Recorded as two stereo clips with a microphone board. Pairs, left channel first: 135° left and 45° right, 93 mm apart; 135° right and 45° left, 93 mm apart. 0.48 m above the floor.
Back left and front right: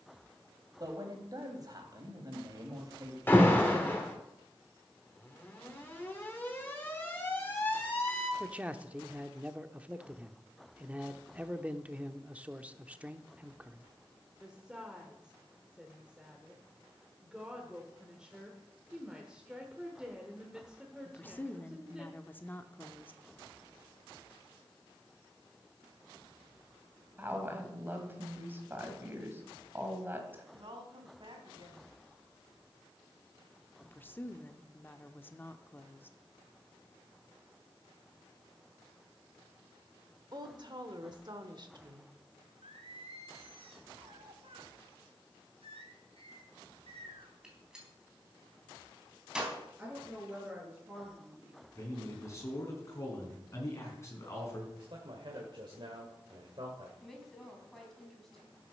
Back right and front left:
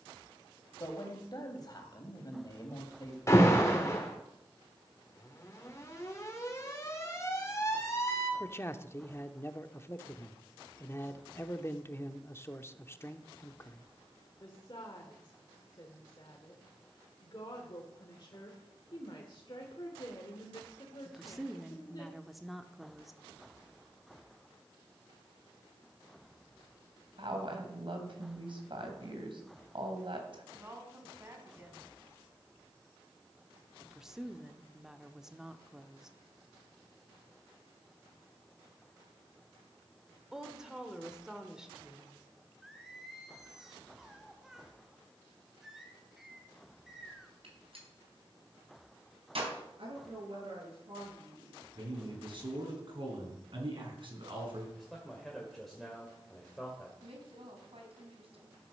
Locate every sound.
0.8 s a man speaking: 90° right, 3 m
3.3 s an alarm: 170° right, 2.5 m
8.4 s a man speaking: 110° right, 0.7 m
14.4 s a woman speaking: 125° right, 1.6 m
21.1 s a woman speaking: 130° left, 0.8 m
27.2 s a woman speaking: 20° left, 2.5 m
30.5 s a woman speaking: 15° right, 3.5 m
33.8 s a woman speaking: 120° left, 0.8 m
40.3 s a woman speaking: 35° right, 1.3 m
42.6 s singing: 40° right, 1.7 m
47.4 s a gunshot: 35° left, 3.5 m
49.8 s a woman speaking: 30° left, 8.5 m
51.8 s a man speaking: 75° left, 4 m
54.7 s a man speaking: 45° right, 2.0 m
57.0 s a woman speaking: 50° left, 3.5 m